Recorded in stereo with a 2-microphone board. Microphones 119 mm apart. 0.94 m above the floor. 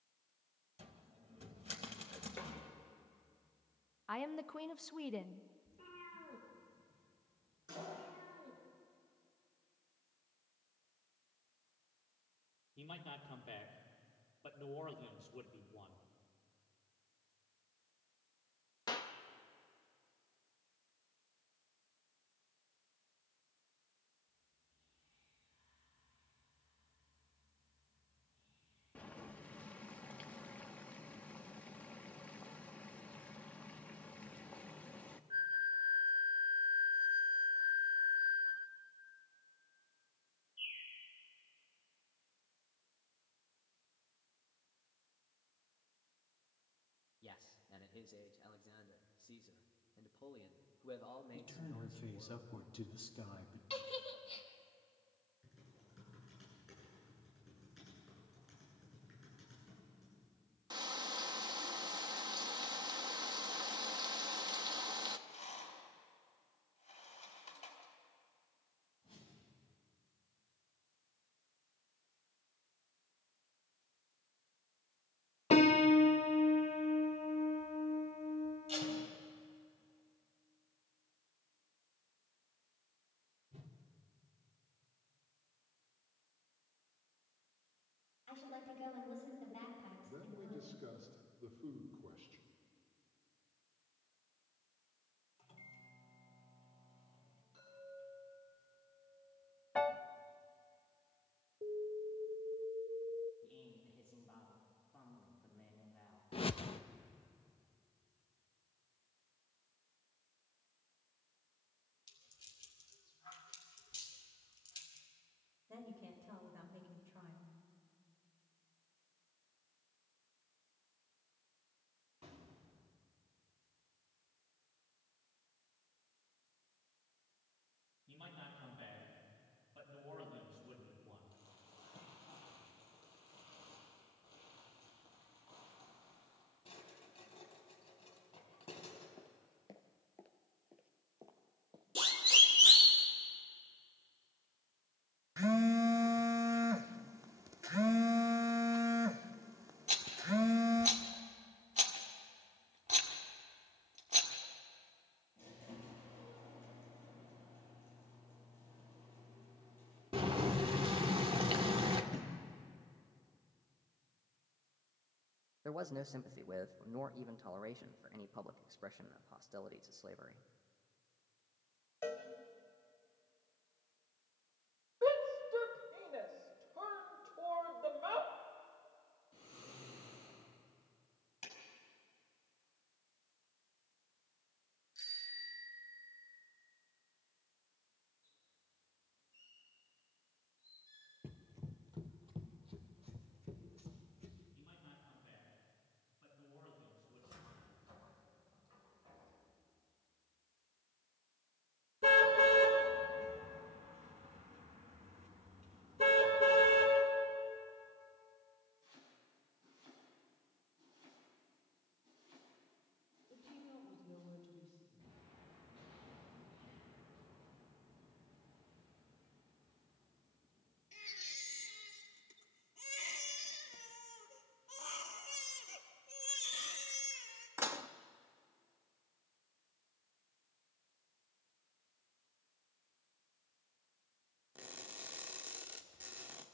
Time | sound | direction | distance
0.8 | a cupboard door | 70° right (ahead or behind) | 2 m
2.4 | a snare drum | 20° left (ahead or behind) | 4 m
4.1 | a woman speaking | centre (ahead or behind) | 0.6 m
5.7 | a cat meowing | 55° right (ahead or behind) | 4.5 m
7.7 | a door slam | 35° right (ahead or behind) | 8 m
12.8 | a man speaking | 65° left (ahead or behind) | 2.0 m
18.9 | a clap | 35° left (ahead or behind) | 1.1 m
24.3 | whispering | 60° left (ahead or behind) | 6.5 m
28.9 | boiling | 10° left (ahead or behind) | 0.7 m
35.3 | a flute | 50° right (ahead or behind) | 1.4 m
40.6 | a bird | 50° left (ahead or behind) | 4.5 m
47.2 | a man speaking | 40° left (ahead or behind) | 1.4 m
51.3 | a man speaking | 45° left (ahead or behind) | 1.7 m
53.7 | a giggle | 60° left (ahead or behind) | 1.7 m
55.4 | typing on a keyboard | centre (ahead or behind) | 9.5 m
60.7 | frying | 35° right (ahead or behind) | 0.8 m
65.3 | a rattle | 70° left (ahead or behind) | 3.5 m
69.0 | a whoosh | 45° left (ahead or behind) | 6.5 m
75.5 | a piano | 65° left (ahead or behind) | 0.7 m
78.7 | tape being pulled | 60° right (ahead or behind) | 3.5 m
83.5 | a whoosh | 80° right | 2 m
88.3 | a woman speaking | 60° left (ahead or behind) | 6.5 m
90.0 | a man speaking | 70° right (ahead or behind) | 3 m
95.4 | a microwave | 60° left (ahead or behind) | 3 m
97.5 | a chime | 45° right (ahead or behind) | 8.5 m
99.8 | a piano | 10° left (ahead or behind) | 0.8 m
101.6 | an alarm | 80° right | 3 m
103.4 | a man speaking | 10° left (ahead or behind) | 3 m
106.3 | a whoosh | 50° left (ahead or behind) | 0.7 m
112.1 | a rattle | 40° left (ahead or behind) | 2.5 m
115.7 | a woman speaking | 20° right (ahead or behind) | 4.5 m
122.2 | an explosion | 65° right (ahead or behind) | 1.9 m
128.1 | a man speaking | 45° right (ahead or behind) | 7.5 m
131.3 | crumpling | 35° left (ahead or behind) | 7 m
136.7 | a drawer | 55° left (ahead or behind) | 3.5 m
139.2 | footsteps | 55° left (ahead or behind) | 1.5 m
141.9 | a siren | 50° right (ahead or behind) | 2 m
145.4 | a phone buzzing | 25° right (ahead or behind) | 0.5 m
149.9 | a rattle | 80° right | 1.6 m
155.4 | a squeak | 20° left (ahead or behind) | 7.5 m
160.1 | boiling | 50° right (ahead or behind) | 1.2 m
162.1 | a thud | 5° left (ahead or behind) | 6.5 m
165.7 | a man speaking | 30° right (ahead or behind) | 0.6 m
172.0 | a cowbell | 20° left (ahead or behind) | 2.5 m
175.0 | a shout | 30° right (ahead or behind) | 1.5 m
179.3 | snoring | 50° left (ahead or behind) | 8 m
181.4 | a clap | 70° left (ahead or behind) | 4.5 m
184.9 | a bicycle bell | 30° left (ahead or behind) | 8 m
188.2 | a squeak | 30° left (ahead or behind) | 7.5 m
191.2 | running footsteps | 15° right (ahead or behind) | 1.2 m
194.5 | a man speaking | 35° left (ahead or behind) | 10 m
197.1 | a cupboard door | 35° right (ahead or behind) | 5.5 m
202.0 | a car horn | 65° right (ahead or behind) | 3.5 m
208.8 | chopping | 35° right (ahead or behind) | 8 m
213.3 | a woman speaking | 65° left (ahead or behind) | 3.5 m
215.0 | an explosion | 45° right (ahead or behind) | 8 m
220.9 | a baby crying | 80° left | 1.5 m
227.6 | dishes clattering | 20° right (ahead or behind) | 0.7 m
234.6 | crushing | 15° right (ahead or behind) | 1.1 m